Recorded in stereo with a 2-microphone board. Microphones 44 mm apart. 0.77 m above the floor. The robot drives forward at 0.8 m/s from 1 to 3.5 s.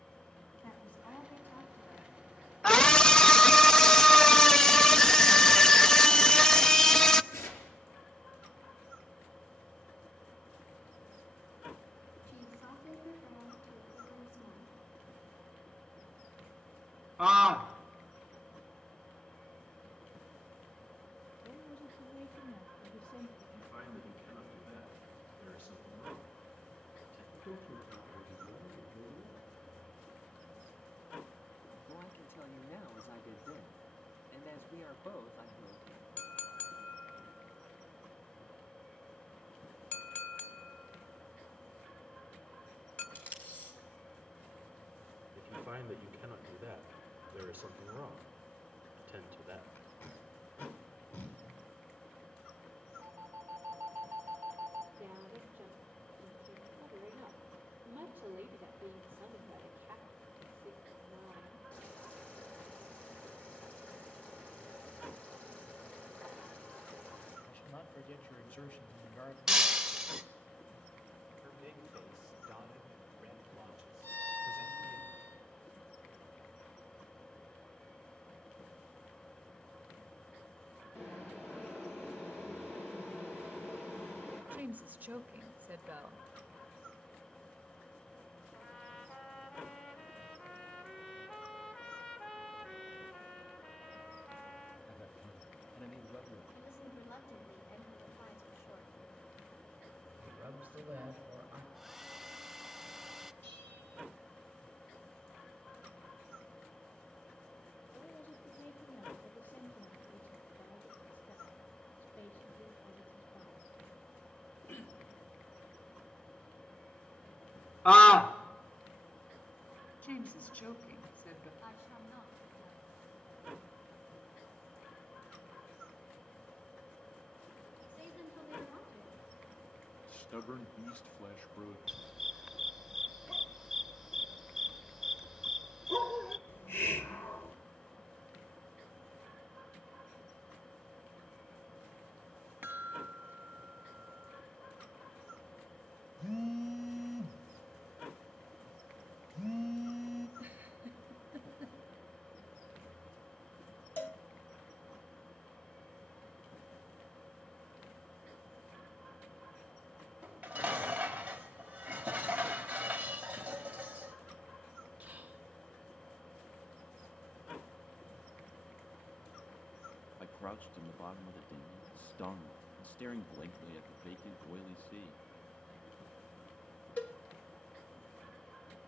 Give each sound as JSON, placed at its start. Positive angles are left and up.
{"t": 0.6, "sound": "a woman speaking", "side_deg": 45, "distance_m": 5.5}
{"t": 2.6, "sound": "a scream", "side_deg": 20, "distance_m": 0.5}
{"t": 7.3, "sound": "tearing paper", "side_deg": 85, "distance_m": 4.5}
{"t": 12.3, "sound": "a woman speaking", "side_deg": 85, "distance_m": 6.0}
{"t": 17.2, "sound": "a scream", "side_deg": -15, "distance_m": 0.9}
{"t": 21.4, "sound": "a woman speaking", "side_deg": 35, "distance_m": 1.2}
{"t": 23.4, "sound": "a man speaking", "side_deg": 35, "distance_m": 8.0}
{"t": 27.3, "sound": "a man speaking", "side_deg": 60, "distance_m": 9.5}
{"t": 31.9, "sound": "a man speaking", "side_deg": 55, "distance_m": 1.0}
{"t": 36.2, "sound": "a clink", "side_deg": 40, "distance_m": 1.1}
{"t": 43.1, "sound": "tape being pulled", "side_deg": 40, "distance_m": 4.5}
{"t": 45.4, "sound": "a man speaking", "side_deg": -40, "distance_m": 2.5}
{"t": 49.8, "sound": "tape being pulled", "side_deg": 75, "distance_m": 4.5}
{"t": 53.0, "sound": "a phone ringing", "side_deg": -75, "distance_m": 1.4}
{"t": 55.0, "sound": "a woman speaking", "side_deg": -40, "distance_m": 2.0}
{"t": 61.7, "sound": "boiling", "side_deg": 30, "distance_m": 7.0}
{"t": 67.5, "sound": "a man speaking", "side_deg": 45, "distance_m": 1.5}
{"t": 69.5, "sound": "breaking glass", "side_deg": -15, "distance_m": 1.4}
{"t": 71.4, "sound": "a man speaking", "side_deg": -5, "distance_m": 4.0}
{"t": 74.0, "sound": "a violin", "side_deg": 75, "distance_m": 9.0}
{"t": 81.0, "sound": "boiling", "side_deg": 55, "distance_m": 9.5}
{"t": 84.5, "sound": "a woman speaking", "side_deg": -40, "distance_m": 0.9}
{"t": 88.5, "sound": "a trumpet", "side_deg": 20, "distance_m": 2.0}
{"t": 94.9, "sound": "a man speaking", "side_deg": 30, "distance_m": 1.2}
{"t": 96.5, "sound": "a woman speaking", "side_deg": 70, "distance_m": 3.0}
{"t": 100.2, "sound": "a man speaking", "side_deg": -40, "distance_m": 3.5}
{"t": 101.7, "sound": "a hair dryer", "side_deg": -5, "distance_m": 0.7}
{"t": 103.4, "sound": "a bell", "side_deg": 70, "distance_m": 9.0}
{"t": 107.9, "sound": "a woman speaking", "side_deg": 45, "distance_m": 1.7}
{"t": 114.7, "sound": "throat clearing", "side_deg": 75, "distance_m": 1.9}
{"t": 117.8, "sound": "a scream", "side_deg": 25, "distance_m": 0.9}
{"t": 120.0, "sound": "a woman speaking", "side_deg": 45, "distance_m": 2.0}
{"t": 121.6, "sound": "a woman speaking", "side_deg": 55, "distance_m": 5.0}
{"t": 127.9, "sound": "a woman speaking", "side_deg": 40, "distance_m": 7.5}
{"t": 130.1, "sound": "a man speaking", "side_deg": 35, "distance_m": 0.8}
{"t": 131.9, "sound": "a dog barking", "side_deg": -10, "distance_m": 0.6}
{"t": 136.5, "sound": "a hiss", "side_deg": 60, "distance_m": 1.3}
{"t": 142.6, "sound": "a chime", "side_deg": -50, "distance_m": 1.1}
{"t": 146.2, "sound": "a phone buzzing", "side_deg": 0, "distance_m": 1.0}
{"t": 150.4, "sound": "a giggle", "side_deg": -35, "distance_m": 2.5}
{"t": 154.0, "sound": "a cowbell", "side_deg": 50, "distance_m": 0.7}
{"t": 160.2, "sound": "dishes clattering", "side_deg": -35, "distance_m": 2.5}
{"t": 165.0, "sound": "whispering", "side_deg": -40, "distance_m": 0.8}
{"t": 170.2, "sound": "a man speaking", "side_deg": 35, "distance_m": 0.6}
{"t": 177.0, "sound": "a cowbell", "side_deg": 45, "distance_m": 1.4}